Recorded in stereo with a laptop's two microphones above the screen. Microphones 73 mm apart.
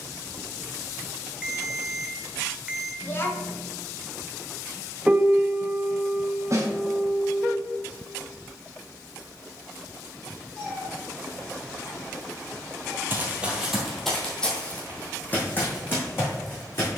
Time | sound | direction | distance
1.4 | a ringtone | 10° right (ahead or behind) | 1.3 m
3.0 | a child speaking | 35° left (ahead or behind) | 1.0 m
5.1 | a piano | 20° right (ahead or behind) | 1.0 m
6.5 | a snare drum | 45° right (ahead or behind) | 2.5 m
10.6 | a cat meowing | 20° left (ahead or behind) | 3.5 m
13.1 | running footsteps | 30° right (ahead or behind) | 1.4 m